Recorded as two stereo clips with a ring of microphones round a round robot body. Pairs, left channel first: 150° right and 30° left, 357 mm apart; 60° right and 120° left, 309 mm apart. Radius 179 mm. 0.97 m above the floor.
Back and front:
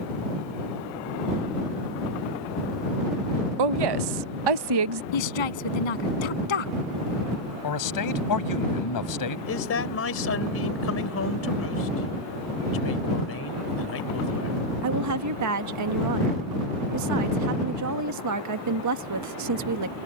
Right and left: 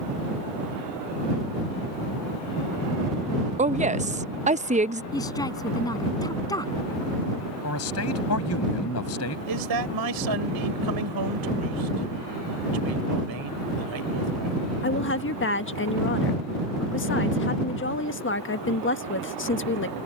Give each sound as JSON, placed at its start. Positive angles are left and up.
{"t": 3.6, "sound": "a woman speaking", "azimuth_deg": 50}
{"t": 5.1, "sound": "a woman speaking", "azimuth_deg": -140}
{"t": 7.6, "sound": "a man speaking", "azimuth_deg": -110}
{"t": 9.5, "sound": "a man speaking", "azimuth_deg": 155}
{"t": 14.8, "sound": "a woman speaking", "azimuth_deg": -10}